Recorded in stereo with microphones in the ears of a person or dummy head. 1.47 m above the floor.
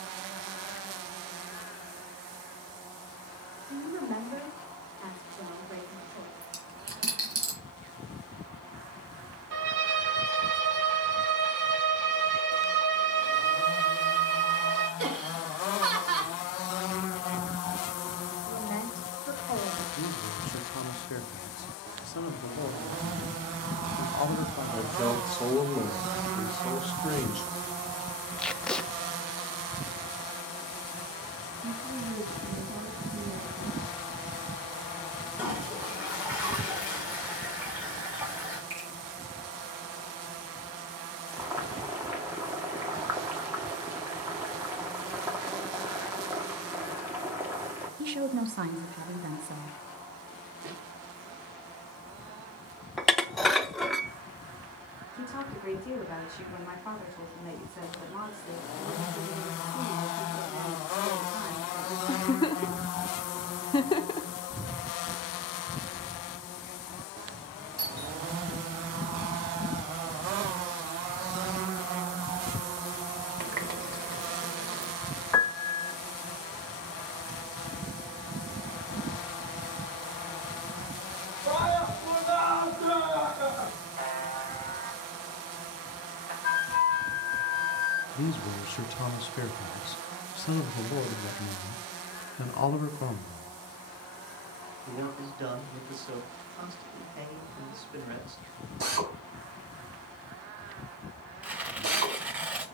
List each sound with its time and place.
3.7 s a woman speaking: 60° right (ahead or behind), 4 m; by 6.3 s 80° right, 4 m
6.4 s a dropped coin: 50° right (ahead or behind), 3.5 m
9.5 s a violin: 65° right (ahead or behind), 1.1 m
15.0 s laughter: 75° right (ahead or behind), 2.0 m
18.5 s a woman speaking: 55° left (ahead or behind), 1.9 m
19.9 s a man speaking: 70° left (ahead or behind), 0.9 m
24.7 s a man speaking: centre (ahead or behind), 1.6 m
28.4 s tape being pulled: 5° left (ahead or behind), 0.5 m
31.6 s a woman speaking: 60° right (ahead or behind), 6.5 m
35.4 s a toilet flushing: 10° right (ahead or behind), 4 m
38.7 s a finger snap: 30° right (ahead or behind), 5 m
41.3 s boiling: 15° right (ahead or behind), 1.5 m
48.0 s a woman speaking: 55° right (ahead or behind), 1.0 m
50.6 s a snare drum: 75° right (ahead or behind), 3.5 m
53.0 s dishes clattering: centre (ahead or behind), 0.7 m
55.1 s a woman speaking: 15° right (ahead or behind), 5.5 m
62.1 s a giggle: 20° left (ahead or behind), 0.5 m
64.5 s breathing: 20° left (ahead or behind), 2.5 m
67.8 s a doorbell: 20° right (ahead or behind), 5.5 m
73.4 s a running tap: 50° right (ahead or behind), 1.0 m
75.3 s a piano: 10° left (ahead or behind), 1.0 m
81.5 s a scream: 75° right (ahead or behind), 4.5 m
84.0 s a buzzer: 45° right (ahead or behind), 1.7 m
86.4 s a flute: 70° left (ahead or behind), 0.7 m
88.2 s a man speaking: 55° left (ahead or behind), 0.9 m
94.8 s a man speaking: 50° right (ahead or behind), 3 m
98.8 s a drill: 50° right (ahead or behind), 2 m
101.4 s tearing paper: 10° right (ahead or behind), 0.5 m